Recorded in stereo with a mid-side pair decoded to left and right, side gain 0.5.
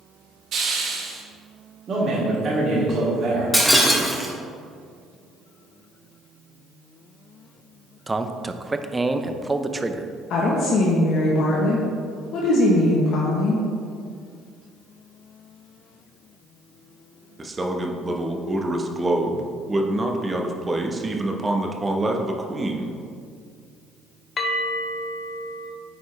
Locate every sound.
0.5 s a hiss: 60° right, 1.6 m
1.9 s a man speaking: 50° right, 2.5 m
3.5 s breaking glass: straight ahead, 1.3 m
8.1 s a man speaking: 15° right, 0.6 m
10.3 s a woman speaking: 65° left, 1.0 m
17.4 s a man speaking: 20° right, 0.9 m
24.4 s a bell: 40° left, 0.9 m